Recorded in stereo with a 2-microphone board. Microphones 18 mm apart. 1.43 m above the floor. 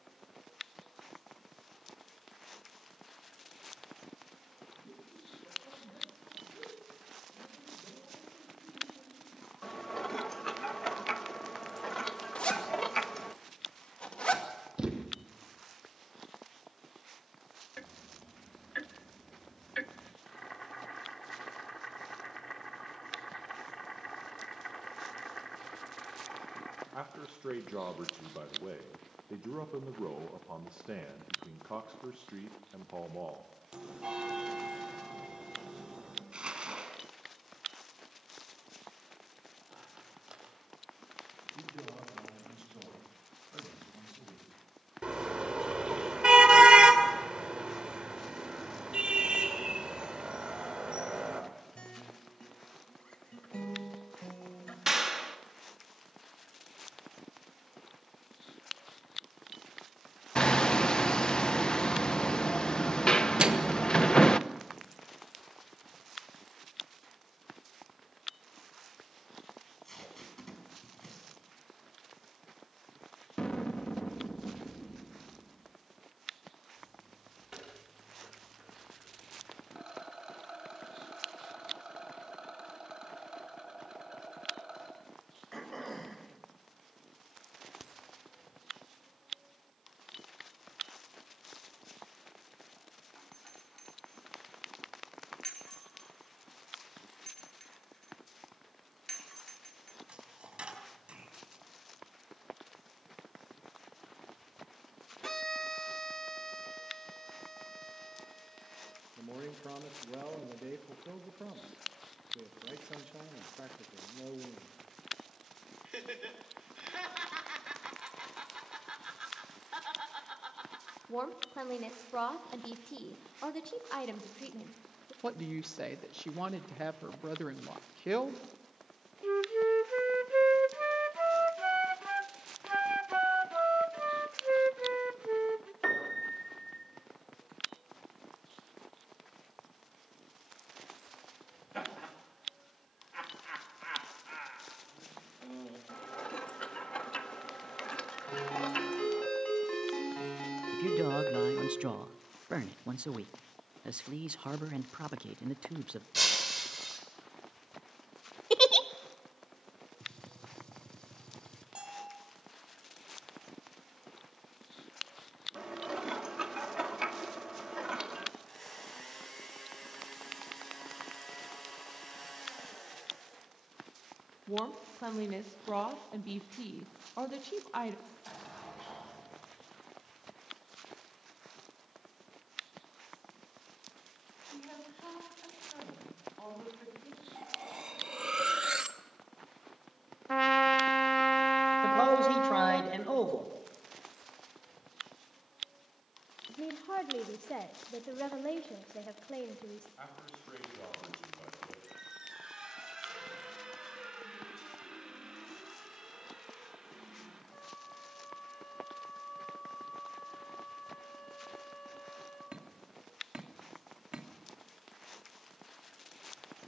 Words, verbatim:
After a stray job or two by the way, they drew up in the row upon the stand between Cockspur Street and Pall Mall. Good job, Ryan and Storm. At least once a week. The morning promised well, and the day fulfilled the promise. We had bright sunshine and practically no wind. Warmth, cleanliness, broth, and beef tea are the chief items of treatment. What do you say, that she wanted to have her brother-in-law killed? If your dog lie on straw, burn it once a week, as fleas harbor and propagate in the tubes of... Warmth, cleanliness, broth, and beef tea are the chief items. We have shot a study on restricted. Suppose he tried an oval. It need hardly be said that the revelations they have claimed to receive. After a stray job or two, by the way.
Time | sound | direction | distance
4.8 | a man speaking | 60° left (ahead or behind) | 5.5 m
9.6 | dishes clattering | 15° left (ahead or behind) | 0.7 m
12.3 | a zipper | 85° left | 2.5 m
14.8 | a thud | 50° right (ahead or behind) | 3 m
17.8 | ticking | 25° left (ahead or behind) | 0.7 m
20.3 | boiling | 10° left (ahead or behind) | 1.8 m
26.9 | a man speaking | 80° right | 1.2 m
33.7 | a bell | 55° right (ahead or behind) | 6.5 m
36.3 | crumpling | 70° right (ahead or behind) | 3.5 m
39.7 | a squeak | 50° right (ahead or behind) | 5 m
41.4 | a man speaking | 30° right (ahead or behind) | 8 m
45.0 | a car horn | 75° right (ahead or behind) | 3 m
51.8 | a guitar | 65° left (ahead or behind) | 2.5 m
54.9 | a clap | 25° right (ahead or behind) | 1.9 m
60.4 | hammering | 50° left (ahead or behind) | 0.8 m
63.4 | a microwave | 90° right | 1.6 m
69.5 | tape being pulled | 20° left (ahead or behind) | 5.5 m
73.4 | an explosion | 50° left (ahead or behind) | 1.4 m
76.8 | footsteps | 15° right (ahead or behind) | 8 m
79.7 | a rattle | 45° right (ahead or behind) | 4.5 m
85.5 | throat clearing | 15° left (ahead or behind) | 8 m
87.8 | a crack | 20° right (ahead or behind) | 1.0 m
93.2 | a doorbell | 30° left (ahead or behind) | 5 m
100.1 | a dropped coin | 80° right | 5.5 m
105.2 | a violin | 15° left (ahead or behind) | 0.6 m
109.2 | a man speaking | 60° right (ahead or behind) | 1.5 m
115.8 | laughter | 60° right (ahead or behind) | 4 m
121.1 | a woman speaking | 45° left (ahead or behind) | 1.4 m
125.2 | a woman speaking | 20° right (ahead or behind) | 0.9 m
129.2 | a flute | 55° right (ahead or behind) | 0.5 m
135.8 | a piano | 25° left (ahead or behind) | 3.5 m
141.7 | laughter | 10° left (ahead or behind) | 2.5 m
145.9 | dishes clattering | 75° left (ahead or behind) | 1.7 m
148.3 | a ringtone | 85° left | 8 m
150.7 | a man speaking | 80° right | 0.5 m
156.1 | breaking glass | 10° right (ahead or behind) | 4 m
158.5 | a giggle | 35° left (ahead or behind) | 0.7 m
160.0 | a gunshot | 45° left (ahead or behind) | 1.1 m
161.8 | a bell | 75° right (ahead or behind) | 4.5 m
165.6 | dishes clattering | 45° right (ahead or behind) | 1.9 m
168.4 | a blender | 25° left (ahead or behind) | 9 m
174.5 | a woman speaking | 5° left (ahead or behind) | 1.1 m
178.1 | an explosion | 5° left (ahead or behind) | 9.5 m
184.5 | a woman speaking | 20° left (ahead or behind) | 8.5 m
187.3 | cutlery clinking | 45° right (ahead or behind) | 1.0 m
190.3 | a trumpet | 20° left (ahead or behind) | 0.8 m
191.8 | a man speaking | 40° left (ahead or behind) | 2.5 m
196.5 | a woman speaking | 65° left (ahead or behind) | 0.9 m
200.0 | a man speaking | 45° left (ahead or behind) | 7 m
201.9 | a squeak | 50° right (ahead or behind) | 6.5 m
207.5 | a flute | 55° left (ahead or behind) | 5.5 m
212.5 | hammering | 70° right (ahead or behind) | 2.5 m